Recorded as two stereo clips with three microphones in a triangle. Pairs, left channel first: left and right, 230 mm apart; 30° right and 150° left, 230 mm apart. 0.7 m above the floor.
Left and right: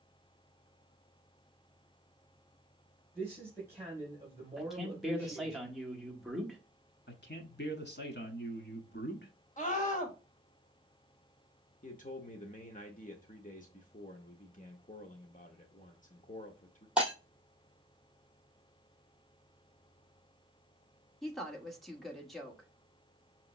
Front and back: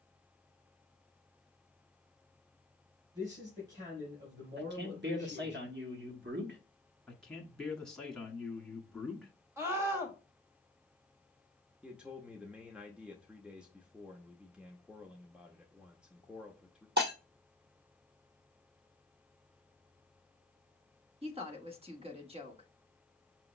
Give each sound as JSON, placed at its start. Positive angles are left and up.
{"t": 3.1, "sound": "a man speaking", "azimuth_deg": -170, "distance_m": 2.5}
{"t": 4.6, "sound": "a man speaking", "azimuth_deg": 180, "distance_m": 1.2}
{"t": 7.1, "sound": "a man speaking", "azimuth_deg": 55, "distance_m": 1.0}
{"t": 9.6, "sound": "a scream", "azimuth_deg": 80, "distance_m": 1.2}
{"t": 11.8, "sound": "a man speaking", "azimuth_deg": 70, "distance_m": 0.6}
{"t": 17.0, "sound": "breaking glass", "azimuth_deg": -175, "distance_m": 1.6}
{"t": 21.2, "sound": "a woman speaking", "azimuth_deg": 180, "distance_m": 1.0}